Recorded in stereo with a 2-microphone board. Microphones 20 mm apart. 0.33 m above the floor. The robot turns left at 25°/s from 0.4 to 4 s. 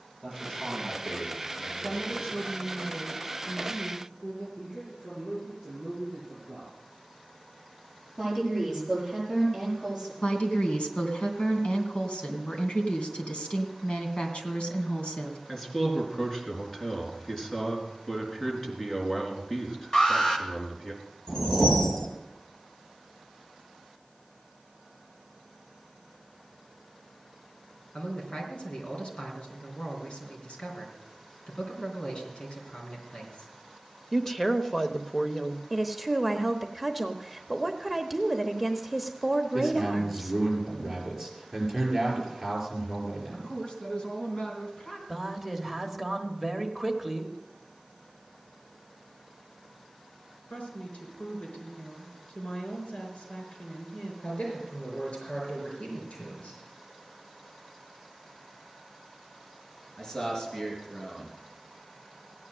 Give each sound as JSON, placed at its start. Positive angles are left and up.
{"t": 0.2, "sound": "a man speaking", "azimuth_deg": 130, "distance_m": 8.0}
{"t": 1.8, "sound": "a woman speaking", "azimuth_deg": 120, "distance_m": 8.5}
{"t": 4.6, "sound": "a man speaking", "side_deg": 50, "distance_m": 6.5}
{"t": 8.2, "sound": "a woman speaking", "side_deg": 15, "distance_m": 7.0}
{"t": 10.2, "sound": "a woman speaking", "side_deg": 70, "distance_m": 2.5}
{"t": 15.5, "sound": "a man speaking", "side_deg": 20, "distance_m": 4.0}
{"t": 19.9, "sound": "an alarm", "side_deg": 40, "distance_m": 2.5}
{"t": 21.3, "sound": "a whoosh", "side_deg": 30, "distance_m": 3.5}
{"t": 27.9, "sound": "a man speaking", "side_deg": 60, "distance_m": 4.0}
{"t": 34.1, "sound": "a woman speaking", "side_deg": 15, "distance_m": 0.8}
{"t": 35.7, "sound": "a woman speaking", "side_deg": 0, "distance_m": 0.9}
{"t": 39.5, "sound": "a man speaking", "side_deg": 5, "distance_m": 6.5}
{"t": 43.3, "sound": "a man speaking", "side_deg": 50, "distance_m": 3.5}
{"t": 45.1, "sound": "a man speaking", "side_deg": 0, "distance_m": 1.6}
{"t": 50.5, "sound": "a woman speaking", "side_deg": 75, "distance_m": 4.5}
{"t": 54.2, "sound": "a man speaking", "side_deg": 80, "distance_m": 5.5}
{"t": 60.0, "sound": "a man speaking", "side_deg": 35, "distance_m": 4.5}